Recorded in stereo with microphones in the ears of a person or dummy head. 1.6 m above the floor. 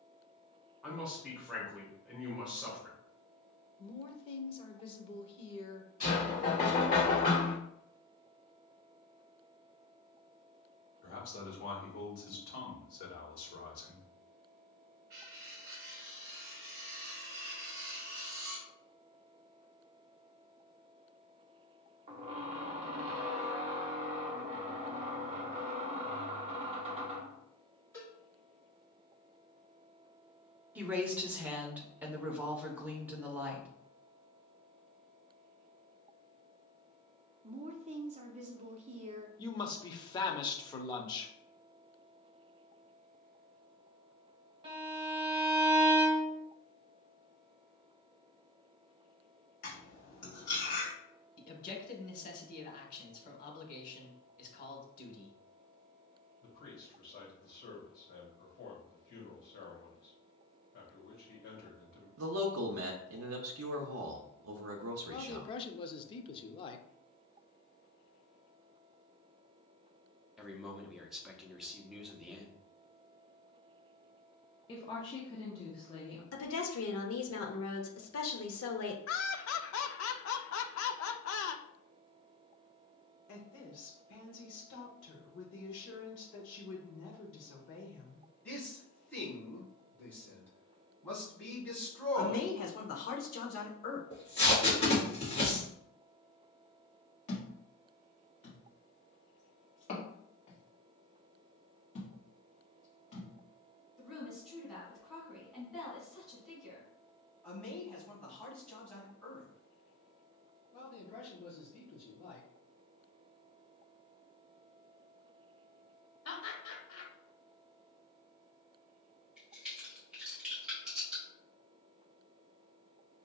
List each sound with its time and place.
0.8 s a man speaking: centre (ahead or behind), 1.5 m
3.8 s a woman speaking: 30° left (ahead or behind), 0.8 m
6.0 s knocking: 40° left (ahead or behind), 1.9 m
11.0 s a man speaking: 50° left (ahead or behind), 1.6 m
15.1 s cutlery clinking: 45° right (ahead or behind), 0.9 m
22.1 s a squeak: 35° right (ahead or behind), 0.6 m
27.9 s a cowbell: 15° left (ahead or behind), 1.4 m
30.8 s a woman speaking: centre (ahead or behind), 0.9 m
37.4 s a woman speaking: 30° right (ahead or behind), 0.6 m
39.4 s a man speaking: 20° left (ahead or behind), 0.7 m
44.6 s a violin: 20° right (ahead or behind), 1.3 m
49.6 s cutlery clinking: 45° left (ahead or behind), 2 m
51.4 s a man speaking: 45° left (ahead or behind), 1.2 m
56.4 s a man speaking: 50° left (ahead or behind), 1.9 m
62.2 s a man speaking: 75° right (ahead or behind), 0.5 m
65.1 s a man speaking: 25° left (ahead or behind), 0.6 m
70.4 s a man speaking: centre (ahead or behind), 0.8 m
74.7 s a woman speaking: 30° left (ahead or behind), 0.7 m
76.3 s a woman speaking: 80° left, 0.8 m
79.1 s laughter: 80° left, 0.6 m
83.3 s a woman speaking: 70° left (ahead or behind), 0.9 m
88.5 s a man speaking: 15° left (ahead or behind), 1.8 m
92.2 s a man speaking: 55° left (ahead or behind), 0.9 m
94.1 s tape being pulled: 30° left (ahead or behind), 2.0 m
97.3 s a thud: 35° left (ahead or behind), 1.4 m
104.0 s a woman speaking: centre (ahead or behind), 2.5 m
107.4 s a man speaking: 10° left (ahead or behind), 1.7 m
110.7 s a man speaking: 35° left (ahead or behind), 1.0 m
116.2 s laughter: 75° left (ahead or behind), 1.3 m
119.4 s a crack: centre (ahead or behind), 1.5 m